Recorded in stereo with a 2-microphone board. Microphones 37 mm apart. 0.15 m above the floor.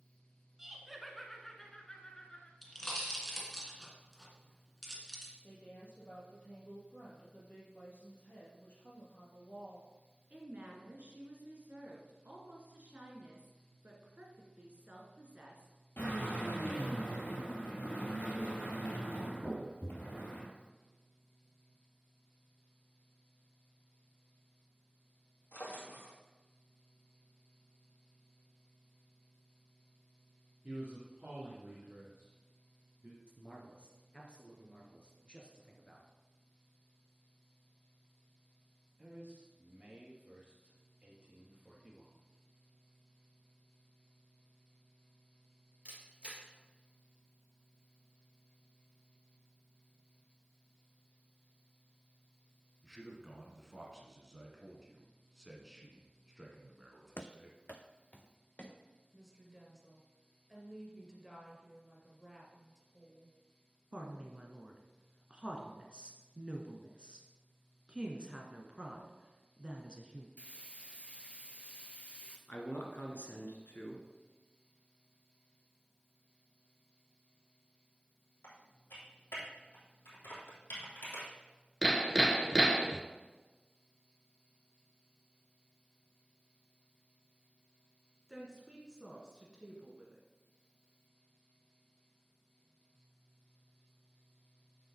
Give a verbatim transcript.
They danced about the tangled front of the big bison's head, which hung upon the wall. In manner, she was reserved, almost to shyness, but perfectly self-possessed. He was appallingly dressed. Marvelous. Absolutely marvelous. Just to think about. And it's May first, eighteen forty-one. You should have gone to the foxes, as I told you, said she, striking the barrel with a stick. Mister Denzil, and leave me to die here like a rat in its hole. Pardon me, my lord. Haughtiness, nobleness. Kings have no pride. That is a human. I will not condescend to... Then sweet sauce to table with it.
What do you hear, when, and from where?
0.6 s laughter: 15° right (ahead or behind), 1.1 m; by 2.5 s 30° left (ahead or behind), 1.7 m
2.6 s a pop: 10° left (ahead or behind), 2 m
5.4 s a woman speaking: 45° left (ahead or behind), 3.5 m
10.3 s a woman speaking: 45° right (ahead or behind), 1.8 m
16.0 s a drill: 65° left (ahead or behind), 4 m
19.4 s knocking: 45° left (ahead or behind), 4.5 m
25.5 s a drawer: 65° left (ahead or behind), 3.5 m
30.6 s a man speaking: 50° right (ahead or behind), 2.5 m
33.2 s a man speaking: 30° left (ahead or behind), 1.9 m
39.0 s a man speaking: 40° right (ahead or behind), 2.5 m
45.9 s a camera shutter: 40° right (ahead or behind), 3 m
52.8 s a man speaking: 15° right (ahead or behind), 1.9 m
57.2 s running footsteps: 70° left (ahead or behind), 0.6 m; by 59.0 s 35° left (ahead or behind), 1.9 m
59.1 s a woman speaking: centre (ahead or behind), 2.5 m
63.9 s a woman speaking: 30° right (ahead or behind), 1.5 m
70.4 s frying: 35° left (ahead or behind), 0.9 m
72.5 s a man speaking: 50° left (ahead or behind), 1.7 m
78.4 s typing on a keyboard: 80° left, 3.5 m
81.8 s hammering: 15° left (ahead or behind), 0.9 m
88.3 s a woman speaking: 15° right (ahead or behind), 2 m